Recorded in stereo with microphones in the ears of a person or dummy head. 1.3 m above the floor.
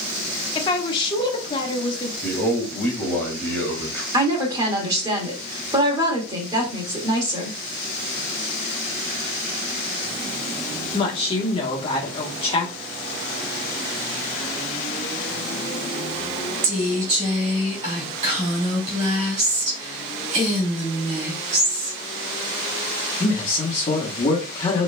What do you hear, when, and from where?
0.6 s a woman speaking: 30° left (ahead or behind), 1.2 m
2.2 s a man speaking: 15° left (ahead or behind), 1.5 m
4.1 s a woman speaking: 25° right (ahead or behind), 1.9 m
10.9 s a woman speaking: 30° left (ahead or behind), 1.2 m
16.6 s a woman speaking: 35° right (ahead or behind), 3 m
23.2 s a man speaking: 35° left (ahead or behind), 1.2 m